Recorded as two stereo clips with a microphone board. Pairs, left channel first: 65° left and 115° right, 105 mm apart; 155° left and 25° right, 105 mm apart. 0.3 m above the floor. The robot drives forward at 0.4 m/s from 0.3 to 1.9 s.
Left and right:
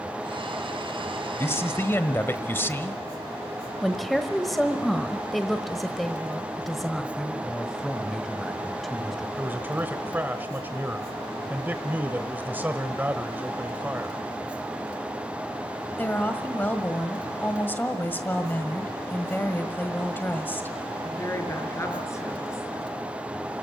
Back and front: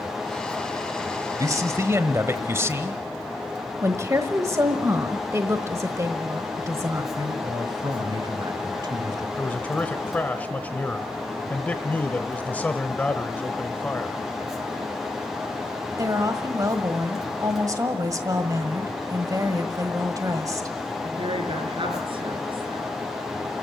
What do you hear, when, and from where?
1.4 s a man speaking: 15° left, 1.2 m; by 3.0 s 20° left, 1.1 m
3.8 s a woman speaking: 20° right, 1.1 m
7.2 s a man speaking: 20° right, 2 m
9.4 s a man speaking: 155° right, 1.0 m
16.0 s a woman speaking: 5° left, 1.5 m
21.0 s a woman speaking: 5° left, 5 m